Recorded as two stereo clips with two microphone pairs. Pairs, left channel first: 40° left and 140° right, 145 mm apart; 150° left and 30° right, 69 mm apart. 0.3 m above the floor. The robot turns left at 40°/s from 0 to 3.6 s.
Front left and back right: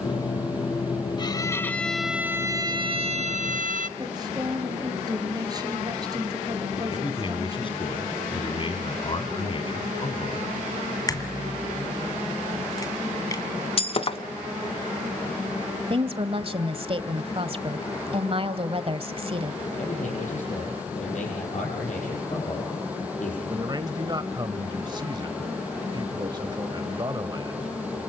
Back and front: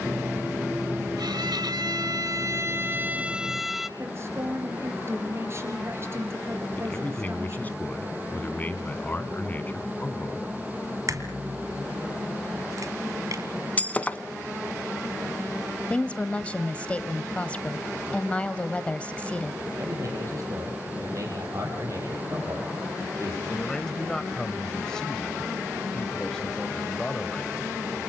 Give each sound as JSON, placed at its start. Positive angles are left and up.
{"t": 1.2, "sound": "a violin", "azimuth_deg": -20, "distance_m": 0.5}
{"t": 4.0, "sound": "a woman speaking", "azimuth_deg": -80, "distance_m": 4.0}
{"t": 6.8, "sound": "a man speaking", "azimuth_deg": 85, "distance_m": 2.5}
{"t": 11.1, "sound": "a crack", "azimuth_deg": -25, "distance_m": 2.5}
{"t": 13.8, "sound": "breaking glass", "azimuth_deg": 80, "distance_m": 1.1}
{"t": 15.9, "sound": "a woman speaking", "azimuth_deg": -150, "distance_m": 1.4}
{"t": 19.7, "sound": "a man speaking", "azimuth_deg": 5, "distance_m": 8.5}
{"t": 23.5, "sound": "a man speaking", "azimuth_deg": -140, "distance_m": 1.1}